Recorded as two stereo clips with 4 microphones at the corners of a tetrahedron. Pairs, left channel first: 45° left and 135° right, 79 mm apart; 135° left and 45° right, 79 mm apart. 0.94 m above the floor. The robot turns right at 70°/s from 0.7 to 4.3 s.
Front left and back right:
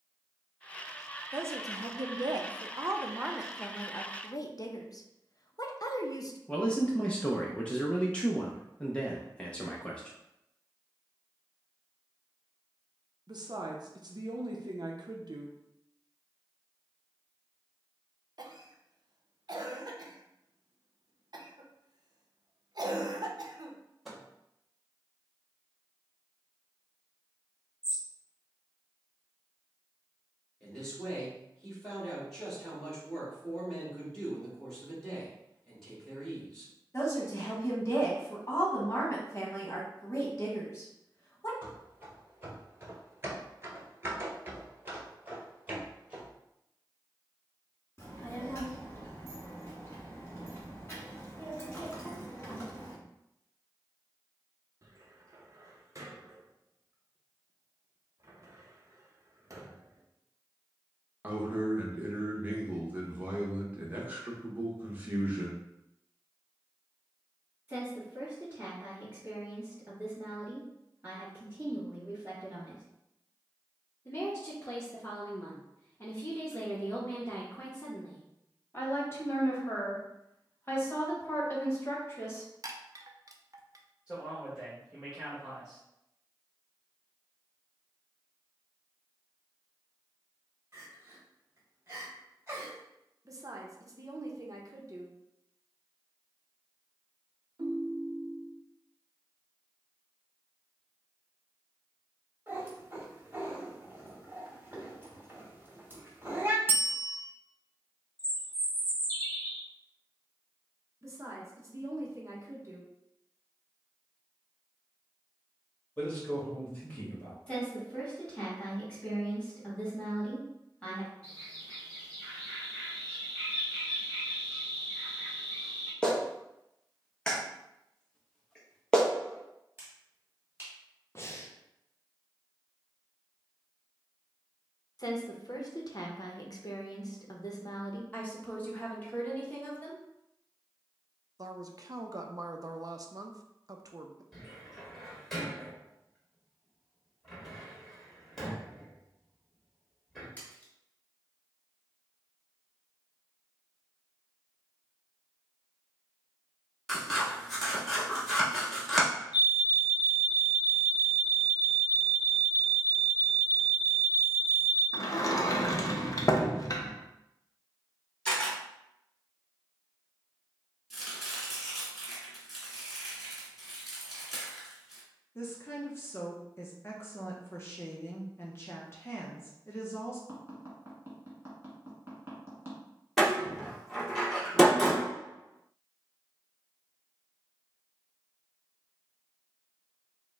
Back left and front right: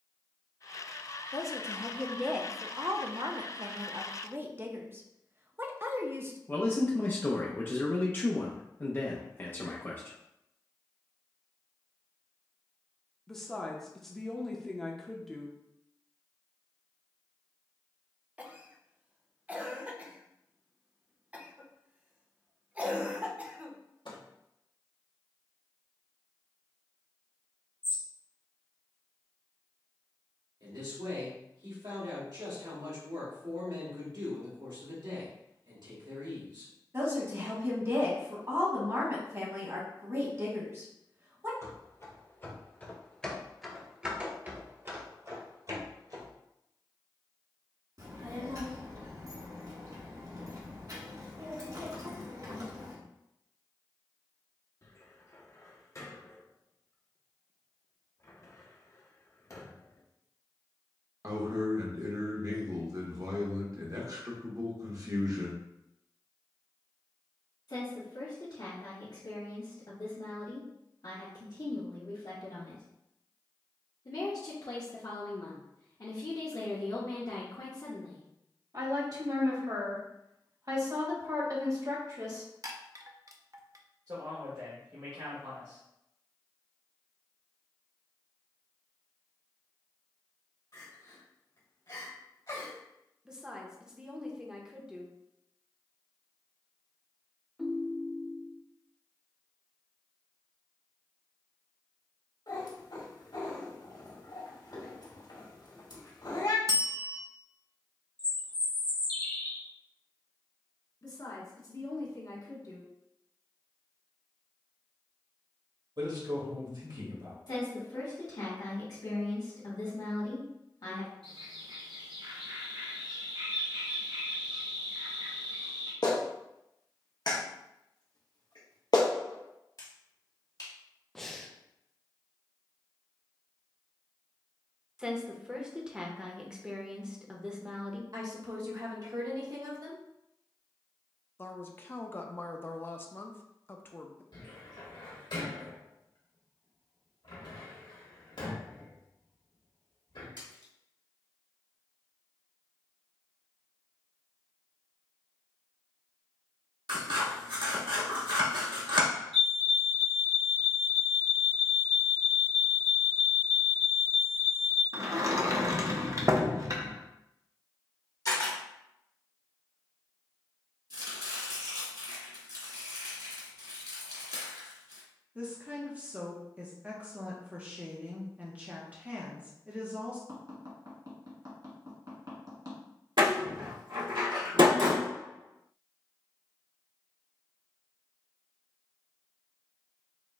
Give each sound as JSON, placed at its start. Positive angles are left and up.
{"t": 1.3, "sound": "a woman speaking", "azimuth_deg": 165, "distance_m": 0.5}
{"t": 6.5, "sound": "a man speaking", "azimuth_deg": 110, "distance_m": 0.6}
{"t": 13.3, "sound": "a woman speaking", "azimuth_deg": -140, "distance_m": 0.6}
{"t": 18.4, "sound": "a cough", "azimuth_deg": -115, "distance_m": 0.7}
{"t": 24.1, "sound": "a microwave", "azimuth_deg": 135, "distance_m": 1.3}
{"t": 27.8, "sound": "a bird", "azimuth_deg": 145, "distance_m": 0.7}
{"t": 30.6, "sound": "a man speaking", "azimuth_deg": -35, "distance_m": 2.0}
{"t": 36.9, "sound": "a woman speaking", "azimuth_deg": 0, "distance_m": 1.4}
{"t": 41.6, "sound": "running footsteps", "azimuth_deg": 165, "distance_m": 1.5}
{"t": 48.0, "sound": "a child speaking", "azimuth_deg": -10, "distance_m": 1.7}
{"t": 54.8, "sound": "a cupboard door", "azimuth_deg": 180, "distance_m": 0.7}
{"t": 61.2, "sound": "a man speaking", "azimuth_deg": -70, "distance_m": 1.1}
{"t": 67.7, "sound": "a woman speaking", "azimuth_deg": 165, "distance_m": 1.7}
{"t": 74.0, "sound": "a woman speaking", "azimuth_deg": 100, "distance_m": 0.9}
{"t": 78.7, "sound": "a woman speaking", "azimuth_deg": -10, "distance_m": 1.4}
{"t": 82.6, "sound": "a chime", "azimuth_deg": -90, "distance_m": 0.5}
{"t": 84.1, "sound": "a man speaking", "azimuth_deg": -60, "distance_m": 1.4}
{"t": 90.7, "sound": "crying", "azimuth_deg": 170, "distance_m": 1.3}
{"t": 93.2, "sound": "a woman speaking", "azimuth_deg": -120, "distance_m": 0.8}
{"t": 97.6, "sound": "a ringtone", "azimuth_deg": -130, "distance_m": 0.7}
{"t": 102.5, "sound": "a cat meowing", "azimuth_deg": 155, "distance_m": 1.8}
{"t": 106.7, "sound": "a bell", "azimuth_deg": -70, "distance_m": 1.4}
{"t": 108.2, "sound": "a bird", "azimuth_deg": 120, "distance_m": 2.0}
{"t": 111.0, "sound": "a woman speaking", "azimuth_deg": 170, "distance_m": 1.6}
{"t": 116.0, "sound": "a man speaking", "azimuth_deg": -25, "distance_m": 1.7}
{"t": 117.5, "sound": "a woman speaking", "azimuth_deg": 120, "distance_m": 2.0}
{"t": 121.2, "sound": "a bird", "azimuth_deg": -25, "distance_m": 1.4}
{"t": 126.0, "sound": "a clap", "azimuth_deg": 125, "distance_m": 1.0}
{"t": 129.8, "sound": "a finger snap", "azimuth_deg": 165, "distance_m": 1.7}
{"t": 131.2, "sound": "breathing", "azimuth_deg": 55, "distance_m": 0.5}
{"t": 135.0, "sound": "a woman speaking", "azimuth_deg": 30, "distance_m": 0.8}
{"t": 138.1, "sound": "a woman speaking", "azimuth_deg": -20, "distance_m": 1.1}
{"t": 141.4, "sound": "a woman speaking", "azimuth_deg": -170, "distance_m": 0.5}
{"t": 144.3, "sound": "a cupboard door", "azimuth_deg": 130, "distance_m": 1.4}
{"t": 150.4, "sound": "a splash", "azimuth_deg": -20, "distance_m": 1.5}
{"t": 156.9, "sound": "scissors", "azimuth_deg": -40, "distance_m": 1.4}
{"t": 159.3, "sound": "a fire alarm", "azimuth_deg": -150, "distance_m": 1.8}
{"t": 164.9, "sound": "a sliding door", "azimuth_deg": 0, "distance_m": 0.5}
{"t": 168.2, "sound": "a camera shutter", "azimuth_deg": 115, "distance_m": 1.4}
{"t": 170.9, "sound": "chopping", "azimuth_deg": -45, "distance_m": 1.9}
{"t": 175.3, "sound": "a woman speaking", "azimuth_deg": 10, "distance_m": 0.7}
{"t": 180.3, "sound": "tapping", "azimuth_deg": -75, "distance_m": 1.6}
{"t": 183.2, "sound": "a door slam", "azimuth_deg": -40, "distance_m": 1.7}